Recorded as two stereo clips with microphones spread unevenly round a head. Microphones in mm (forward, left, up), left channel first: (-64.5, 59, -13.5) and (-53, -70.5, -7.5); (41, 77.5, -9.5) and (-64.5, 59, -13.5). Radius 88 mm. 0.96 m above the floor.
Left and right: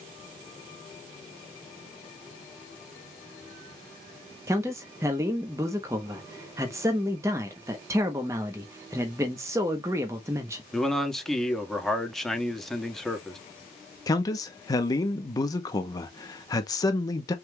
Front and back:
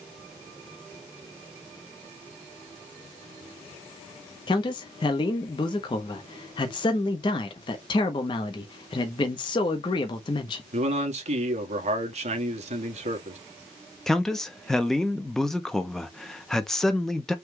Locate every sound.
4.5 s a man speaking: 20° right, 0.8 m
10.7 s a man speaking: straight behind, 1.8 m
14.1 s a man speaking: 95° left, 0.8 m